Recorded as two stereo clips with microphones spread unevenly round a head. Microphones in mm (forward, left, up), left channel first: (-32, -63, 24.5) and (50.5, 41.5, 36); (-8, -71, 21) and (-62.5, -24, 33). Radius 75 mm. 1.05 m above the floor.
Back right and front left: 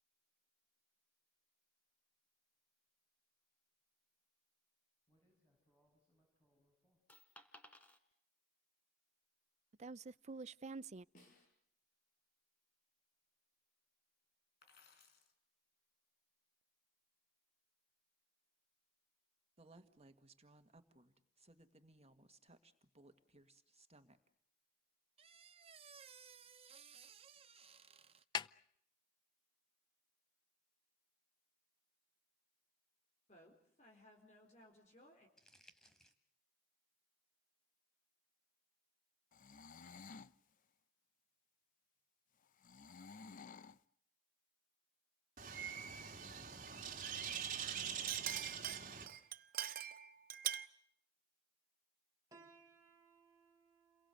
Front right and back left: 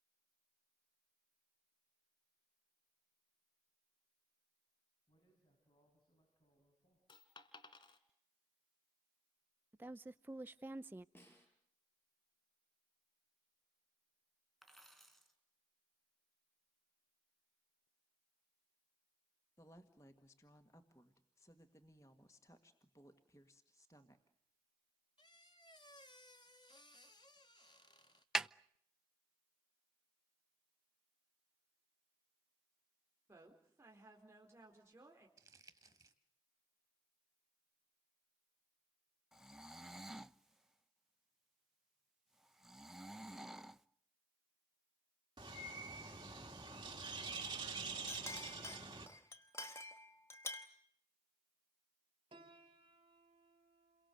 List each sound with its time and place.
5.1 s a man speaking: 55° right, 6.5 m
7.1 s a dropped coin: 50° right, 1.9 m
9.7 s a woman speaking: 70° left, 0.6 m
11.2 s a snare drum: 100° right, 8 m
14.6 s a dropped coin: 130° right, 5 m
19.6 s a woman speaking: 10° left, 1.9 m
25.2 s a squeak: 15° left, 0.6 m
28.4 s a snare drum: 130° right, 0.6 m
33.3 s a woman speaking: 170° right, 4 m
35.4 s crumpling: 140° left, 1.2 m
39.3 s snoring: 130° right, 0.7 m
45.4 s a bird: 90° left, 2.5 m
48.1 s a clink: 30° left, 0.9 m
52.3 s a piano: 120° left, 3 m